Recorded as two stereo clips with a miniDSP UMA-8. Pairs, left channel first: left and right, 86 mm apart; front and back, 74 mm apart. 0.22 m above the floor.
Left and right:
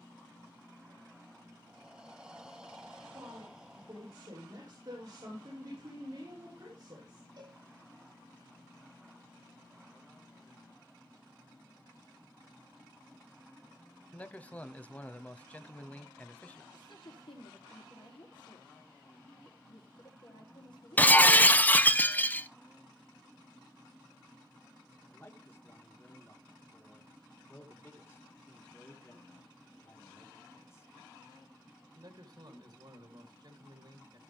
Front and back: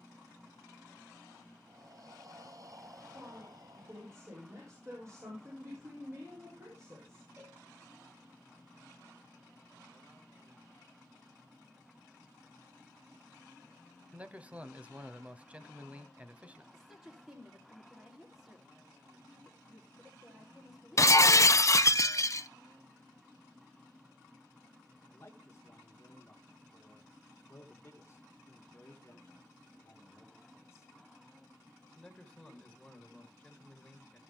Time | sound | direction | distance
1.7 | breathing | 170° right | 0.7 m
3.1 | a woman speaking | 135° right | 8 m
7.4 | a cowbell | 125° right | 7 m
14.1 | a man speaking | 135° left | 1.0 m
16.7 | a woman speaking | 95° left | 5.5 m
21.0 | breaking glass | 25° left | 0.6 m
25.1 | a man speaking | 40° left | 2.5 m
31.9 | a man speaking | 90° right | 2.5 m